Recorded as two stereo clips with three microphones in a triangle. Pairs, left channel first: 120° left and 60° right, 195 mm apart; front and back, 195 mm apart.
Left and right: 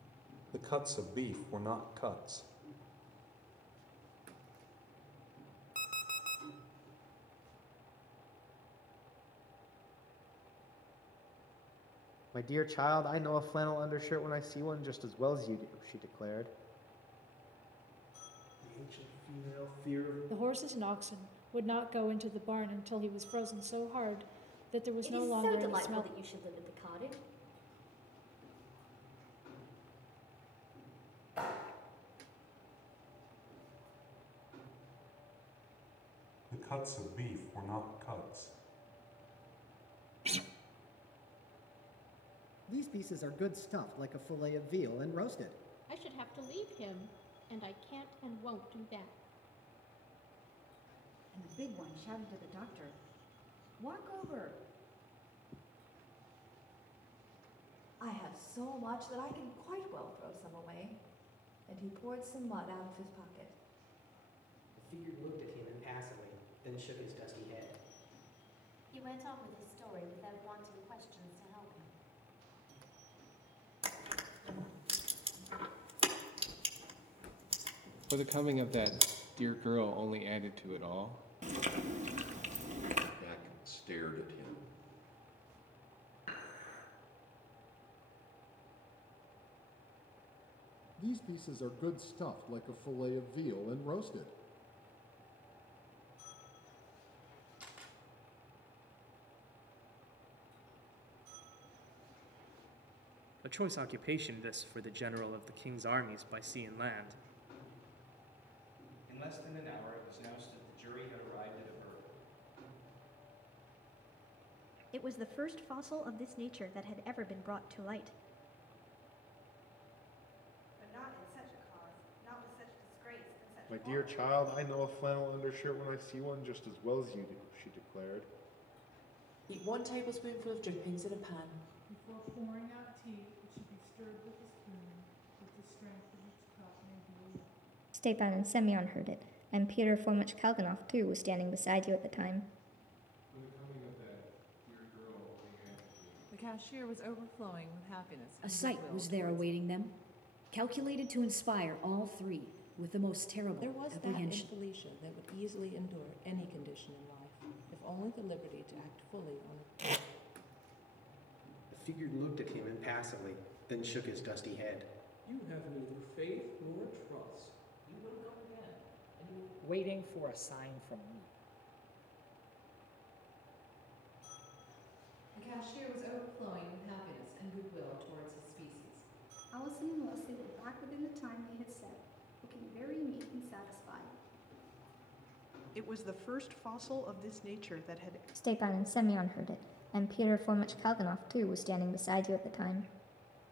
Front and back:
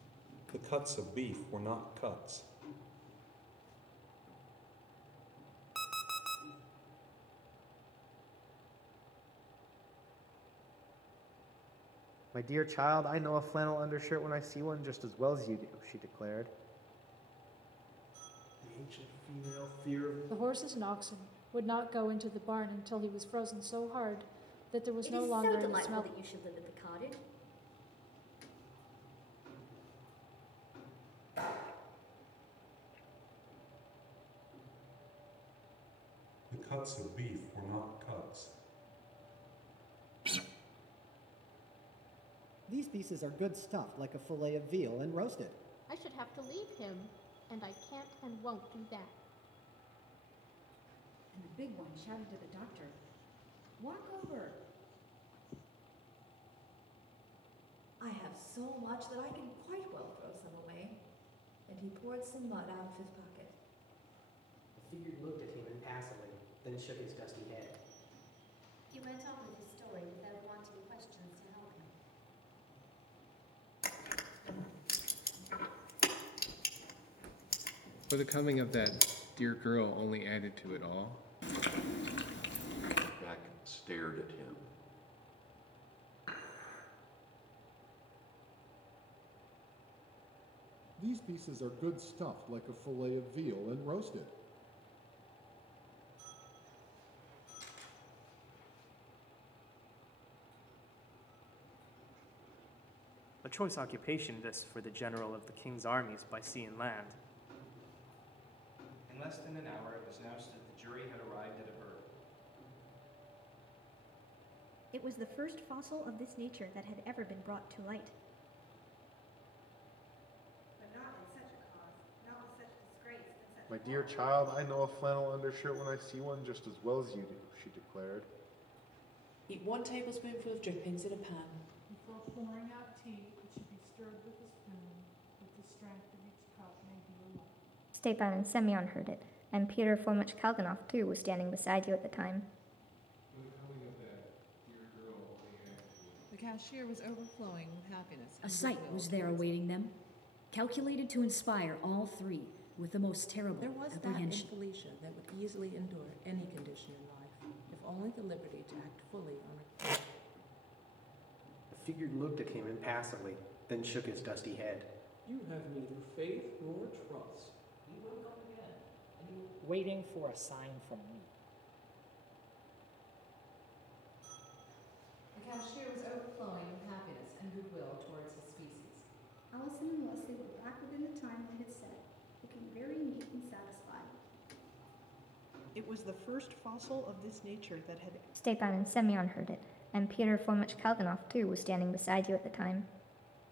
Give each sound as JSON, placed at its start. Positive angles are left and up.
{"t": 0.5, "sound": "a man speaking", "azimuth_deg": -130, "distance_m": 1.0}
{"t": 5.8, "sound": "an alarm clock", "azimuth_deg": 90, "distance_m": 0.8}
{"t": 12.3, "sound": "a man speaking", "azimuth_deg": 140, "distance_m": 0.5}
{"t": 18.6, "sound": "a man speaking", "azimuth_deg": 90, "distance_m": 3.5}
{"t": 20.3, "sound": "a woman speaking", "azimuth_deg": -115, "distance_m": 0.7}
{"t": 25.0, "sound": "a woman speaking", "azimuth_deg": -5, "distance_m": 1.6}
{"t": 31.4, "sound": "a clap", "azimuth_deg": 25, "distance_m": 4.0}
{"t": 36.5, "sound": "a man speaking", "azimuth_deg": -160, "distance_m": 2.5}
{"t": 40.2, "sound": "a guitar", "azimuth_deg": -120, "distance_m": 0.5}
{"t": 42.7, "sound": "a man speaking", "azimuth_deg": 125, "distance_m": 0.7}
{"t": 45.9, "sound": "a woman speaking", "azimuth_deg": 70, "distance_m": 1.0}
{"t": 51.3, "sound": "a woman speaking", "azimuth_deg": -140, "distance_m": 1.4}
{"t": 58.0, "sound": "a woman speaking", "azimuth_deg": -165, "distance_m": 2.0}
{"t": 64.8, "sound": "a man speaking", "azimuth_deg": 75, "distance_m": 3.5}
{"t": 68.9, "sound": "a woman speaking", "azimuth_deg": -160, "distance_m": 2.5}
{"t": 73.8, "sound": "crushing", "azimuth_deg": -10, "distance_m": 1.1}
{"t": 78.1, "sound": "a man speaking", "azimuth_deg": -10, "distance_m": 0.6}
{"t": 81.4, "sound": "chewing", "azimuth_deg": -10, "distance_m": 0.9}
{"t": 83.2, "sound": "a man speaking", "azimuth_deg": 85, "distance_m": 1.8}
{"t": 86.3, "sound": "dishes clattering", "azimuth_deg": 70, "distance_m": 7.5}
{"t": 91.0, "sound": "a man speaking", "azimuth_deg": 160, "distance_m": 0.7}
{"t": 97.6, "sound": "a camera shutter", "azimuth_deg": 20, "distance_m": 2.5}
{"t": 103.4, "sound": "a man speaking", "azimuth_deg": -75, "distance_m": 0.5}
{"t": 109.1, "sound": "a man speaking", "azimuth_deg": 90, "distance_m": 6.0}
{"t": 114.9, "sound": "a woman speaking", "azimuth_deg": -145, "distance_m": 0.6}
{"t": 120.8, "sound": "a woman speaking", "azimuth_deg": 30, "distance_m": 6.5}
{"t": 123.7, "sound": "a man speaking", "azimuth_deg": 125, "distance_m": 1.0}
{"t": 129.5, "sound": "a woman speaking", "azimuth_deg": 50, "distance_m": 1.8}
{"t": 131.9, "sound": "a woman speaking", "azimuth_deg": 95, "distance_m": 8.0}
{"t": 137.9, "sound": "a woman speaking", "azimuth_deg": -100, "distance_m": 0.5}
{"t": 143.3, "sound": "a man speaking", "azimuth_deg": 50, "distance_m": 8.0}
{"t": 146.3, "sound": "a woman speaking", "azimuth_deg": 40, "distance_m": 0.9}
{"t": 148.4, "sound": "a woman speaking", "azimuth_deg": -20, "distance_m": 0.7}
{"t": 153.6, "sound": "a woman speaking", "azimuth_deg": 170, "distance_m": 1.1}
{"t": 159.8, "sound": "tape being pulled", "azimuth_deg": -105, "distance_m": 0.6}
{"t": 161.7, "sound": "a man speaking", "azimuth_deg": 100, "distance_m": 1.8}
{"t": 165.3, "sound": "a woman speaking", "azimuth_deg": 120, "distance_m": 2.5}
{"t": 167.8, "sound": "a man speaking", "azimuth_deg": 65, "distance_m": 3.5}
{"t": 169.6, "sound": "a man speaking", "azimuth_deg": 140, "distance_m": 0.9}
{"t": 175.3, "sound": "a woman speaking", "azimuth_deg": 75, "distance_m": 5.0}
{"t": 179.5, "sound": "a woman speaking", "azimuth_deg": 30, "distance_m": 2.5}
{"t": 185.8, "sound": "a woman speaking", "azimuth_deg": -155, "distance_m": 0.9}
{"t": 188.3, "sound": "a woman speaking", "azimuth_deg": 75, "distance_m": 0.6}